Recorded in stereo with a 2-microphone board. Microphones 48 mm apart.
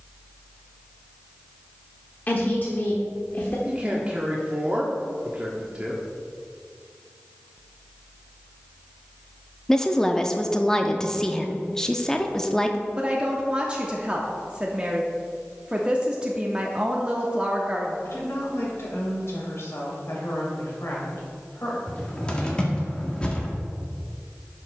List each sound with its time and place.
2.3 s a woman speaking: 40° left (ahead or behind), 1.1 m
3.6 s a man speaking: 25° right (ahead or behind), 1.1 m
9.7 s a woman speaking: 10° left (ahead or behind), 0.7 m
13.0 s a woman speaking: 20° right (ahead or behind), 0.8 m
18.1 s a woman speaking: 65° left (ahead or behind), 2.5 m
21.9 s a cupboard door: 20° left (ahead or behind), 1.4 m